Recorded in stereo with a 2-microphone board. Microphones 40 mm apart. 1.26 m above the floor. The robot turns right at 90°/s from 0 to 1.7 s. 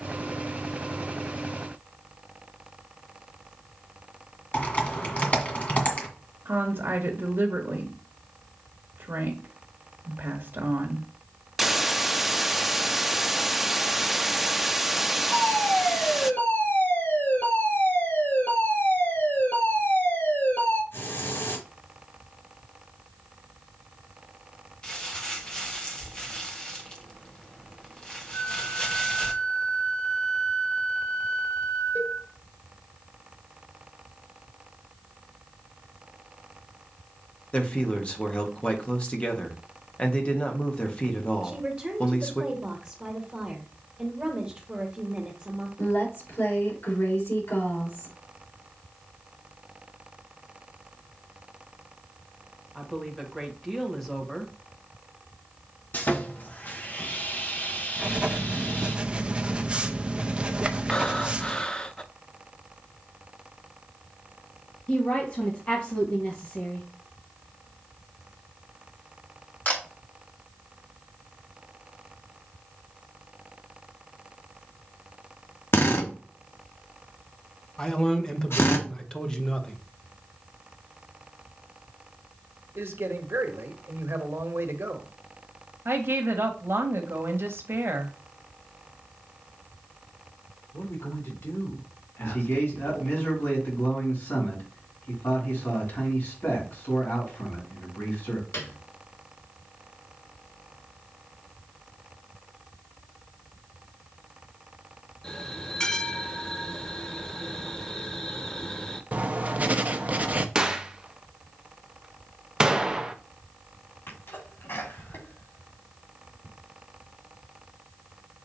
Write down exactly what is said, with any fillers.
Hans eyed it deliberately, drank, and passed on. Their feelers were held quite close together, and they did not move their feet at all. She returned only to the play box by the fire and rummaged for a few minutes among... Let's play Crazy Galls. I believe a great deal is over. He writes when it's absolutely necessary. I alone am the man. I told you nothing. It is getting very late, and you have a long way to go. I gave it up long ago in despair. What are we going to do? As he gazed up miserably at the glowing summit, he thought he saw a tiny speck soar out from it in a brief circle.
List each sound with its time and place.
4.5 s typing on a keyboard: 40° left (ahead or behind), 1.8 m
6.5 s a woman speaking: 60° right (ahead or behind), 1.4 m
11.6 s a hiss: 5° right (ahead or behind), 0.5 m
15.3 s a fire alarm: 55° left (ahead or behind), 3.5 m
20.9 s a hiss: 65° left (ahead or behind), 5.5 m
24.8 s crumpling: 20° left (ahead or behind), 1.7 m
28.3 s a flute: 55° left (ahead or behind), 3 m
31.9 s a cowbell: 70° left (ahead or behind), 3 m
37.5 s a man speaking: 30° left (ahead or behind), 1.6 m
41.4 s a woman speaking: 20° right (ahead or behind), 2 m
45.8 s a woman speaking: 90° left, 4 m
52.8 s a woman speaking: 5° left (ahead or behind), 1.7 m
55.9 s sawing: 45° left (ahead or behind), 1.0 m
58.0 s writing: 25° right (ahead or behind), 0.6 m
60.9 s breathing: 20° left (ahead or behind), 0.5 m
64.9 s a woman speaking: 45° left (ahead or behind), 1.9 m
69.7 s a camera shutter: 45° left (ahead or behind), 2.5 m
75.7 s a drill: 75° left (ahead or behind), 1.2 m
77.8 s a man speaking: 20° left (ahead or behind), 1.1 m
82.8 s a man speaking: 85° right, 1.3 m
85.8 s a woman speaking: 75° right (ahead or behind), 1.2 m
90.7 s a man speaking: 80° left, 3 m
92.2 s a man speaking: 65° left (ahead or behind), 4 m
98.5 s a piano: 75° left (ahead or behind), 1.7 m
105.2 s a bell: 20° left (ahead or behind), 0.7 m
109.1 s writing: 40° right (ahead or behind), 0.7 m
110.5 s a gunshot: 20° right (ahead or behind), 0.7 m
114.1 s a sneeze: 70° left (ahead or behind), 3.5 m